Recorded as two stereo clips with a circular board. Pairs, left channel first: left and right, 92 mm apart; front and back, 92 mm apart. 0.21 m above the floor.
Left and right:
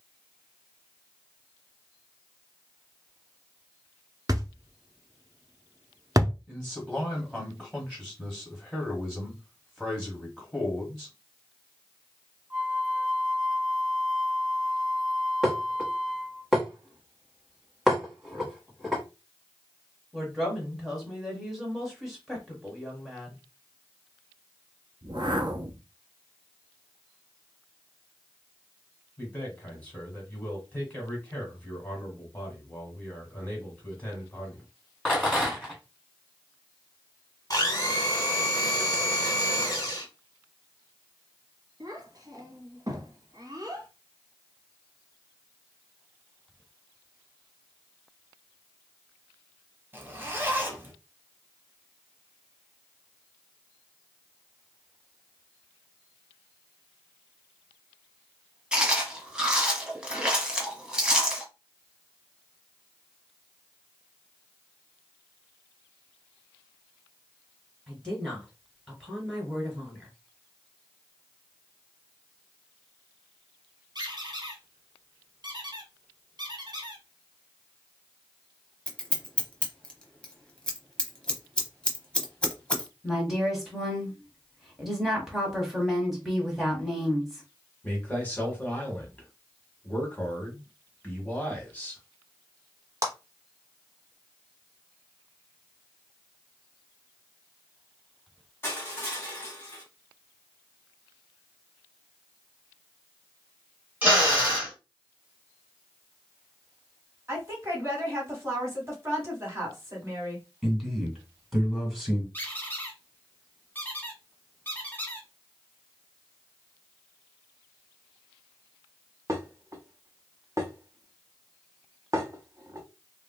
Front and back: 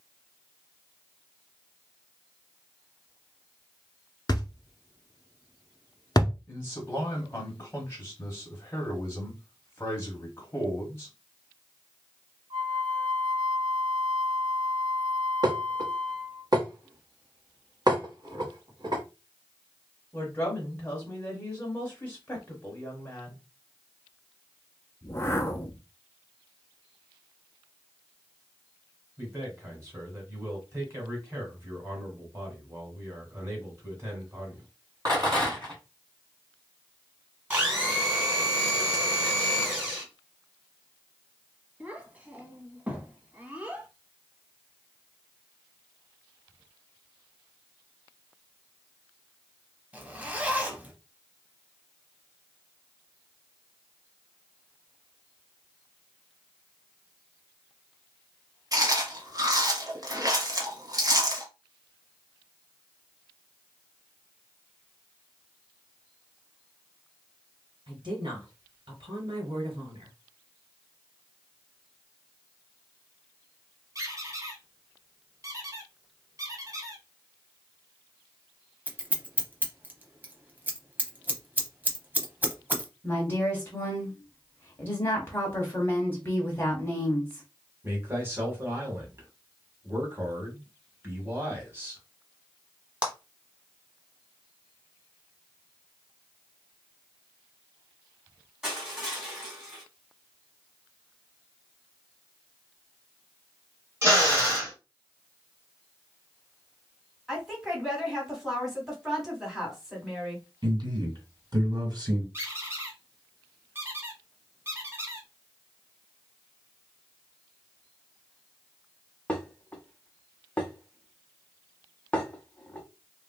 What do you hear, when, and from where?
4.3 s a thud: 40° right, 0.7 m
6.5 s a man speaking: 10° left, 1.2 m
12.5 s a flute: 175° right, 2.0 m
15.4 s dishes clattering: 175° right, 1.2 m
20.1 s a woman speaking: straight ahead, 1.1 m
25.0 s a whoosh: 60° right, 0.5 m
29.2 s a man speaking: 150° left, 1.9 m
35.0 s a rattle: 170° left, 2 m
37.5 s a blender: 115° left, 1.6 m
41.8 s a child speaking: 115° right, 1.0 m
49.9 s a zipper: 125° right, 0.7 m
58.7 s chewing: 165° right, 1.0 m
67.9 s a woman speaking: straight behind, 1.8 m
74.0 s a squeak: 130° right, 1.0 m
78.9 s scissors: 150° left, 0.8 m
83.0 s a woman speaking: 5° right, 1.0 m
87.8 s a man speaking: 145° left, 1.3 m
93.0 s a clap: 115° right, 0.9 m
98.6 s crushing: 105° left, 1.7 m
104.0 s a drill: 150° right, 1.9 m
107.3 s a woman speaking: 100° right, 1.7 m
110.6 s a man speaking: straight behind, 2 m
112.3 s a squeak: 145° left, 1.1 m
119.3 s dishes clattering: 65° right, 0.8 m